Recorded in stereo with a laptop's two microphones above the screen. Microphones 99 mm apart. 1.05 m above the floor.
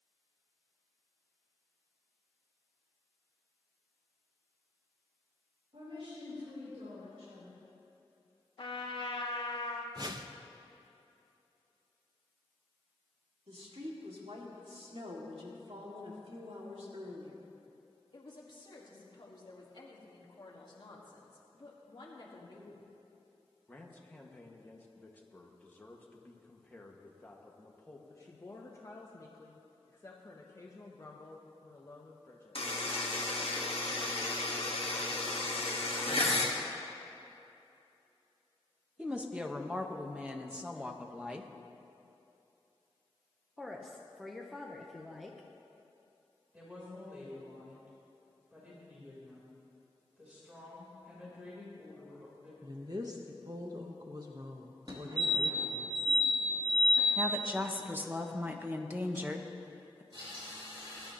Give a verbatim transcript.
Permission to idolatry. The street was white with snow which had fallen a few hours earlier. It was absurd to suppose there was anything in Cornell's nonsense, but one never knew. Grant's campaign against Vicksburg deserves to be compared with that of Napoleon. She bore her trials meekly, except for an occasional grumble when alone with Bridget. He must be a remarkable man in some walk of life. Horace, for your father, if you like. It was only a line, but it needed none. The strong, penetrating order of the... In this, the old oak was wrong, for they did care. Now that Jasper's love might be endangered,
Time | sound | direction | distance
5.7 | a woman speaking | 85° right | 3.5 m
8.6 | a trumpet | 55° left (ahead or behind) | 1.0 m
9.9 | a whoosh | 45° right (ahead or behind) | 0.7 m
13.5 | a woman speaking | 75° right (ahead or behind) | 2 m
18.1 | a woman speaking | 50° left (ahead or behind) | 1.6 m
23.7 | a man speaking | 15° left (ahead or behind) | 1.5 m
28.1 | a woman speaking | 30° left (ahead or behind) | 0.7 m
32.5 | a buzzer | 70° left (ahead or behind) | 1.5 m
39.0 | a woman speaking | 15° right (ahead or behind) | 1.0 m
43.6 | a woman speaking | centre (ahead or behind) | 0.7 m
46.5 | a woman speaking | 15° right (ahead or behind) | 3.5 m
52.6 | a woman speaking | 40° right (ahead or behind) | 0.9 m
54.9 | a fire alarm | 45° right (ahead or behind) | 2.5 m
57.2 | a woman speaking | 20° right (ahead or behind) | 1.1 m
60.1 | frying | 60° right (ahead or behind) | 5 m